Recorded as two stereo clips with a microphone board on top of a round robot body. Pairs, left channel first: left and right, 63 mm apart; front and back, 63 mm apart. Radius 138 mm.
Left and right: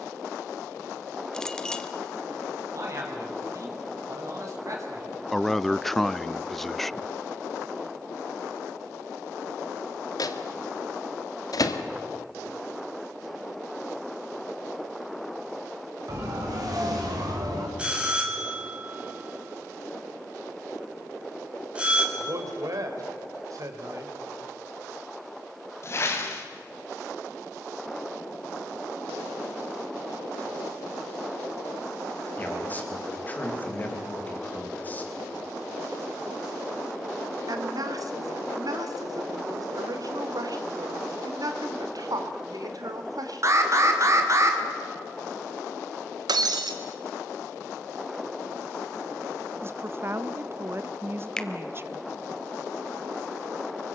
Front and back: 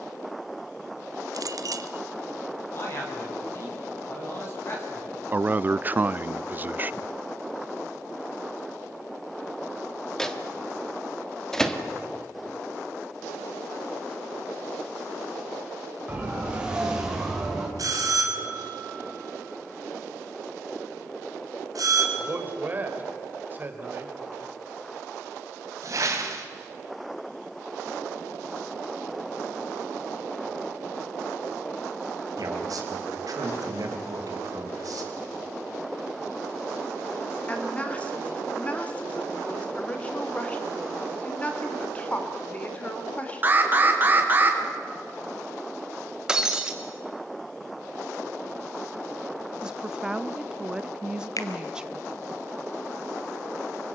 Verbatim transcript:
A rather trying position. Look where, said Knight. Young spoke the truth in every word he promised. And masses, masses of the most original Russian do nothing but talk of the eternal question. His profoundly poetic musical nature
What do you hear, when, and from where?
1.3 s a clink: 170° left, 1.2 m
2.8 s a man speaking: 50° right, 5.5 m
5.3 s a man speaking: 175° left, 0.5 m
10.2 s a microwave: 80° left, 1.6 m
16.1 s a siren: 110° right, 5 m; by 17.7 s 95° right, 4.5 m
17.8 s a bell: 160° right, 3 m
22.1 s a man speaking: 120° right, 3 m
25.8 s a whoosh: 140° left, 2.5 m
32.4 s a man speaking: 155° left, 4 m
37.5 s a woman speaking: 70° right, 2.5 m
43.4 s an alarm: 125° right, 3 m
46.3 s breaking glass: 105° right, 0.7 m
49.6 s a woman speaking: 110° right, 1.1 m
51.4 s a finger snap: 15° left, 1.4 m